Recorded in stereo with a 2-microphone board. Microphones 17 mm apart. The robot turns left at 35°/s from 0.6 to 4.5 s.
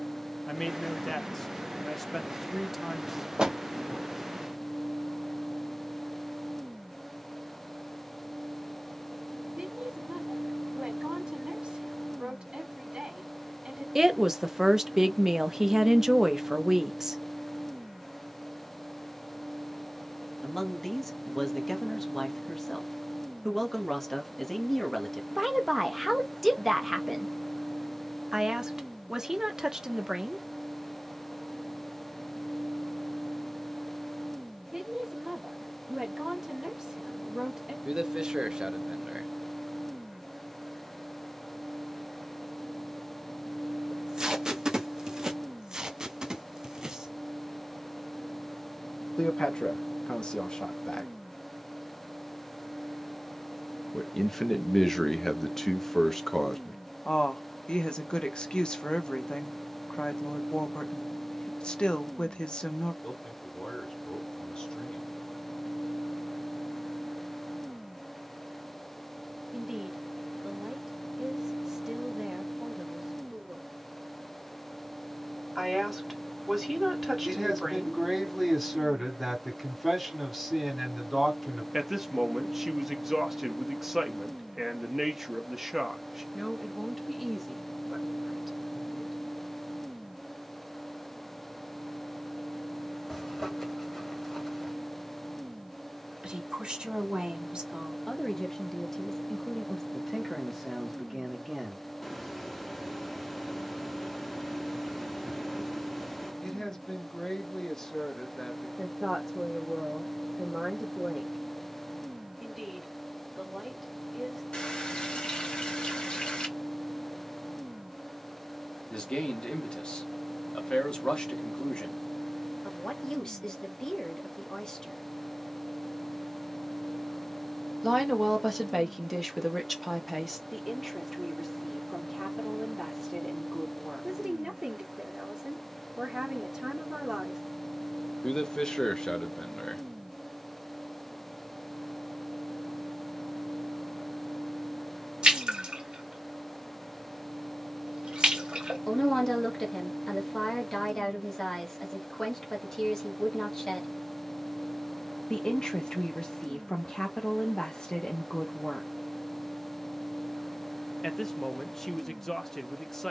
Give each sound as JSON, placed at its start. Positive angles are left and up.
{"t": 0.5, "sound": "a man speaking", "side_deg": 25, "distance_m": 0.5}
{"t": 3.4, "sound": "a door slam", "side_deg": -55, "distance_m": 0.8}
{"t": 9.6, "sound": "a woman speaking", "side_deg": -70, "distance_m": 2.5}
{"t": 13.9, "sound": "a woman speaking", "side_deg": -20, "distance_m": 0.6}
{"t": 20.4, "sound": "a man speaking", "side_deg": 15, "distance_m": 0.9}
{"t": 25.3, "sound": "a woman speaking", "side_deg": 0, "distance_m": 0.8}
{"t": 28.3, "sound": "a woman speaking", "side_deg": -35, "distance_m": 1.0}
{"t": 34.7, "sound": "a woman speaking", "side_deg": -25, "distance_m": 0.9}
{"t": 37.9, "sound": "a man speaking", "side_deg": -40, "distance_m": 0.6}
{"t": 43.9, "sound": "tape being pulled", "side_deg": -40, "distance_m": 1.3}
{"t": 45.4, "sound": "tape being pulled", "side_deg": -45, "distance_m": 0.9}
{"t": 49.2, "sound": "a man speaking", "side_deg": 55, "distance_m": 0.7}
{"t": 53.9, "sound": "a man speaking", "side_deg": 20, "distance_m": 0.6}
{"t": 57.0, "sound": "a woman speaking", "side_deg": 60, "distance_m": 0.8}
{"t": 63.0, "sound": "a man speaking", "side_deg": 75, "distance_m": 2.0}
{"t": 69.5, "sound": "a woman speaking", "side_deg": -25, "distance_m": 1.0}
{"t": 75.5, "sound": "a woman speaking", "side_deg": -5, "distance_m": 2.0}
{"t": 77.2, "sound": "a man speaking", "side_deg": 0, "distance_m": 2.0}
{"t": 81.7, "sound": "a man speaking", "side_deg": -15, "distance_m": 1.0}
{"t": 86.3, "sound": "a woman speaking", "side_deg": 0, "distance_m": 0.8}
{"t": 93.1, "sound": "a zipper", "side_deg": 20, "distance_m": 1.8}
{"t": 96.2, "sound": "a woman speaking", "side_deg": -65, "distance_m": 2.0}
{"t": 98.1, "sound": "a woman speaking", "side_deg": 20, "distance_m": 0.5}
{"t": 99.9, "sound": "a man speaking", "side_deg": 5, "distance_m": 0.9}
{"t": 102.0, "sound": "a hiss", "side_deg": 10, "distance_m": 1.6}
{"t": 106.4, "sound": "a man speaking", "side_deg": 30, "distance_m": 0.9}
{"t": 108.8, "sound": "a woman speaking", "side_deg": 5, "distance_m": 0.8}
{"t": 112.4, "sound": "a woman speaking", "side_deg": 0, "distance_m": 2.0}
{"t": 114.5, "sound": "a running tap", "side_deg": 75, "distance_m": 1.5}
{"t": 118.9, "sound": "a man speaking", "side_deg": 65, "distance_m": 1.4}
{"t": 122.6, "sound": "a woman speaking", "side_deg": 40, "distance_m": 1.2}
{"t": 127.8, "sound": "a woman speaking", "side_deg": 0, "distance_m": 1.2}
{"t": 130.5, "sound": "a woman speaking", "side_deg": 0, "distance_m": 1.8}
{"t": 134.0, "sound": "a woman speaking", "side_deg": -30, "distance_m": 1.7}
{"t": 138.2, "sound": "a man speaking", "side_deg": 40, "distance_m": 0.7}
{"t": 145.2, "sound": "a splash", "side_deg": -75, "distance_m": 1.9}
{"t": 148.9, "sound": "a woman speaking", "side_deg": 30, "distance_m": 1.4}
{"t": 155.3, "sound": "a woman speaking", "side_deg": 55, "distance_m": 0.9}
{"t": 161.0, "sound": "a man speaking", "side_deg": 20, "distance_m": 0.5}